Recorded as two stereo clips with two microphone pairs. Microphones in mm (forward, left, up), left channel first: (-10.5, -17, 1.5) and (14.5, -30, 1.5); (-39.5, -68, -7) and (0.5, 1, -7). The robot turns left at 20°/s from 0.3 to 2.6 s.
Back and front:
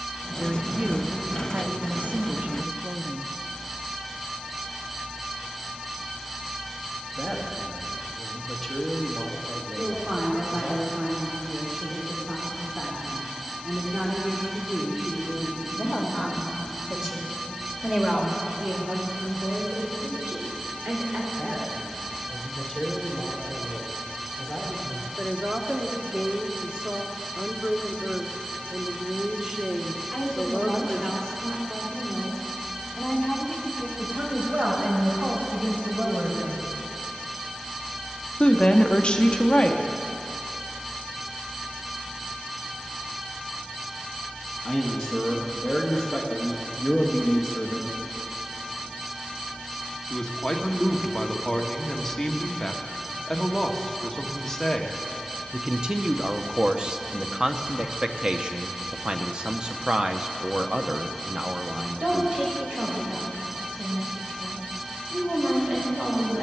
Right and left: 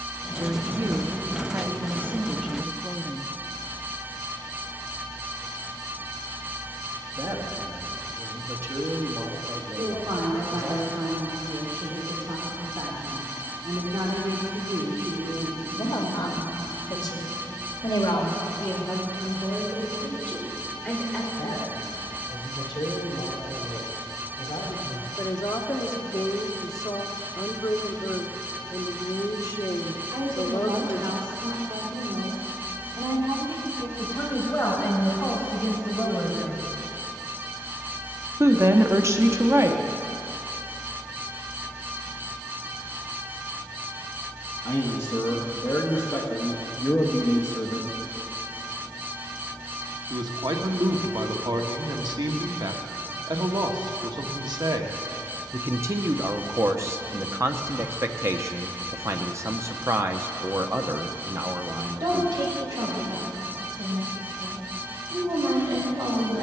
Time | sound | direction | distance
0.4 | a woman speaking | 30° left | 0.7 m
7.2 | a man speaking | 70° left | 1.4 m
9.8 | a woman speaking | 35° left | 2 m
15.7 | a woman speaking | 100° right | 2.5 m
18.6 | a woman speaking | 40° right | 3 m
21.4 | a man speaking | 120° right | 2.0 m
25.2 | a woman speaking | 90° right | 1.2 m
30.1 | a woman speaking | 70° left | 2.5 m
34.0 | a woman speaking | 55° right | 3 m
38.4 | a woman speaking | 110° left | 0.9 m
44.6 | a man speaking | 105° right | 1.3 m
50.1 | a man speaking | 75° left | 1.1 m
55.5 | a man speaking | 20° left | 0.7 m
62.0 | a woman speaking | 30° left | 3.5 m